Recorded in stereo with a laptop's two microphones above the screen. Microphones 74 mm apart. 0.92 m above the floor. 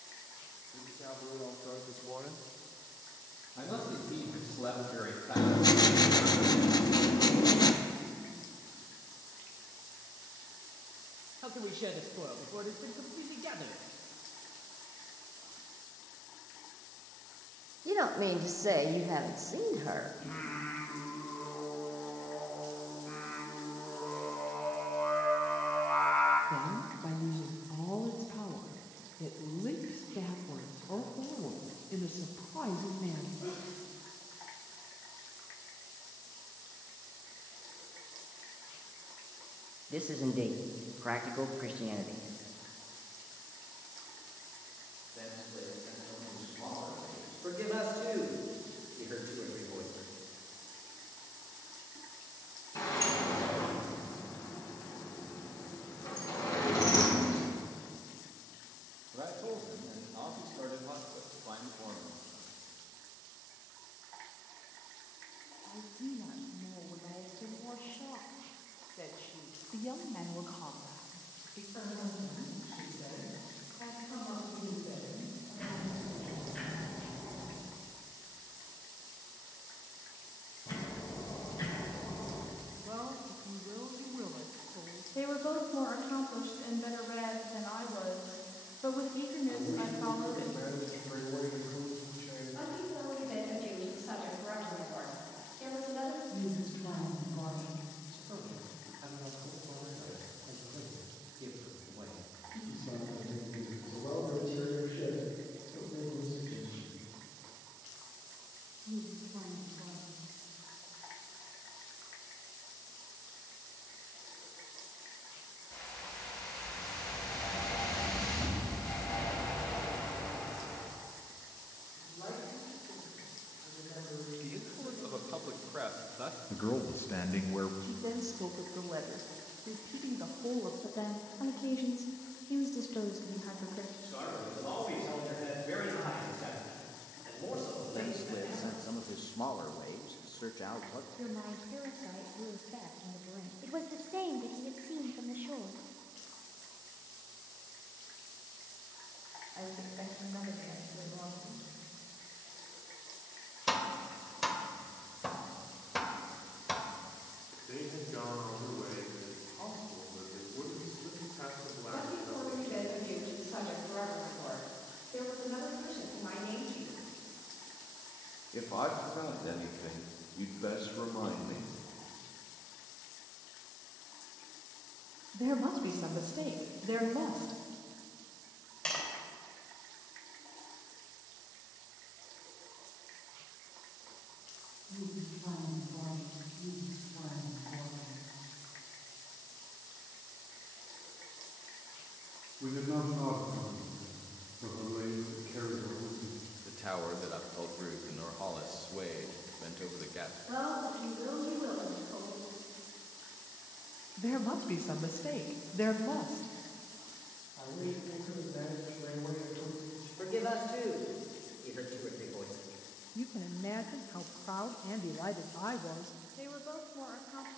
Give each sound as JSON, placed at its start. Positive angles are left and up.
{"t": 0.7, "sound": "a man speaking", "side_deg": 65, "distance_m": 1.4}
{"t": 3.5, "sound": "a man speaking", "side_deg": 40, "distance_m": 1.6}
{"t": 5.3, "sound": "writing", "side_deg": 55, "distance_m": 0.6}
{"t": 11.4, "sound": "a man speaking", "side_deg": -55, "distance_m": 0.6}
{"t": 17.9, "sound": "a woman speaking", "side_deg": -45, "distance_m": 0.5}
{"t": 20.2, "sound": "singing", "side_deg": 20, "distance_m": 2.0}
{"t": 26.5, "sound": "a woman speaking", "side_deg": 25, "distance_m": 0.6}
{"t": 33.4, "sound": "a sneeze", "side_deg": 40, "distance_m": 2.0}
{"t": 39.9, "sound": "a man speaking", "side_deg": -20, "distance_m": 0.9}
{"t": 45.1, "sound": "a man speaking", "side_deg": 15, "distance_m": 3.5}
{"t": 47.4, "sound": "a man speaking", "side_deg": -35, "distance_m": 3.0}
{"t": 52.8, "sound": "a sliding door", "side_deg": 50, "distance_m": 3.0}
{"t": 59.1, "sound": "a man speaking", "side_deg": -60, "distance_m": 1.2}
{"t": 65.7, "sound": "a woman speaking", "side_deg": 25, "distance_m": 1.0}
{"t": 69.7, "sound": "a woman speaking", "side_deg": 15, "distance_m": 1.2}
{"t": 71.7, "sound": "a woman speaking", "side_deg": 65, "distance_m": 4.0}
{"t": 75.6, "sound": "ticking", "side_deg": 15, "distance_m": 5.0}
{"t": 80.7, "sound": "ticking", "side_deg": 60, "distance_m": 3.0}
{"t": 82.8, "sound": "a woman speaking", "side_deg": -40, "distance_m": 0.8}
{"t": 85.2, "sound": "a woman speaking", "side_deg": 40, "distance_m": 1.1}
{"t": 89.5, "sound": "a man speaking", "side_deg": 40, "distance_m": 3.5}
{"t": 92.5, "sound": "a woman speaking", "side_deg": -5, "distance_m": 5.0}
{"t": 96.3, "sound": "a woman speaking", "side_deg": 75, "distance_m": 4.5}
{"t": 98.1, "sound": "a man speaking", "side_deg": -70, "distance_m": 2.0}
{"t": 102.5, "sound": "a man speaking", "side_deg": 80, "distance_m": 4.5}
{"t": 108.8, "sound": "a woman speaking", "side_deg": -70, "distance_m": 2.5}
{"t": 115.7, "sound": "a whoosh", "side_deg": 45, "distance_m": 2.5}
{"t": 122.0, "sound": "a woman speaking", "side_deg": 65, "distance_m": 3.0}
{"t": 124.4, "sound": "a man speaking", "side_deg": -20, "distance_m": 1.0}
{"t": 126.5, "sound": "a man speaking", "side_deg": 30, "distance_m": 0.7}
{"t": 127.8, "sound": "a woman speaking", "side_deg": -50, "distance_m": 0.9}
{"t": 130.8, "sound": "a woman speaking", "side_deg": 45, "distance_m": 0.8}
{"t": 134.0, "sound": "a man speaking", "side_deg": 40, "distance_m": 3.0}
{"t": 137.9, "sound": "a man speaking", "side_deg": 55, "distance_m": 0.6}
{"t": 141.2, "sound": "a woman speaking", "side_deg": -20, "distance_m": 0.6}
{"t": 143.6, "sound": "a woman speaking", "side_deg": -25, "distance_m": 0.6}
{"t": 149.5, "sound": "a woman speaking", "side_deg": -35, "distance_m": 3.0}
{"t": 153.7, "sound": "tapping", "side_deg": 0, "distance_m": 1.2}
{"t": 157.5, "sound": "a man speaking", "side_deg": 30, "distance_m": 1.9}
{"t": 161.9, "sound": "a woman speaking", "side_deg": 40, "distance_m": 4.0}
{"t": 168.5, "sound": "a man speaking", "side_deg": 60, "distance_m": 1.3}
{"t": 175.3, "sound": "a woman speaking", "side_deg": -65, "distance_m": 1.2}
{"t": 178.8, "sound": "tapping", "side_deg": 15, "distance_m": 3.0}
{"t": 184.9, "sound": "a woman speaking", "side_deg": 10, "distance_m": 2.5}
{"t": 186.6, "sound": "a woman speaking", "side_deg": 55, "distance_m": 2.5}
{"t": 192.6, "sound": "a man speaking", "side_deg": -40, "distance_m": 1.7}
{"t": 196.7, "sound": "a man speaking", "side_deg": -5, "distance_m": 0.8}
{"t": 200.5, "sound": "a woman speaking", "side_deg": -70, "distance_m": 4.5}
{"t": 204.2, "sound": "a woman speaking", "side_deg": 25, "distance_m": 0.7}
{"t": 207.6, "sound": "a man speaking", "side_deg": 70, "distance_m": 4.5}
{"t": 210.2, "sound": "a man speaking", "side_deg": 25, "distance_m": 3.0}
{"t": 213.2, "sound": "a woman speaking", "side_deg": 40, "distance_m": 0.5}
{"t": 216.4, "sound": "a woman speaking", "side_deg": 15, "distance_m": 0.7}